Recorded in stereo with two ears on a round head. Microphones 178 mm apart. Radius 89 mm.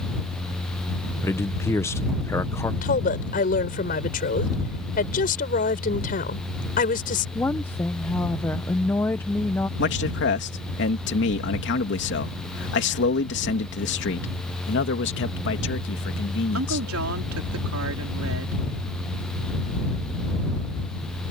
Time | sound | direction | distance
1.2 | a man speaking | 15° left (ahead or behind) | ?
2.8 | a woman speaking | 45° left (ahead or behind) | ?
7.3 | a woman speaking | 10° left (ahead or behind) | ?
9.8 | a man speaking | 60° left (ahead or behind) | ?
14.7 | a man speaking | 65° left (ahead or behind) | ?
16.5 | a woman speaking | 85° right | ?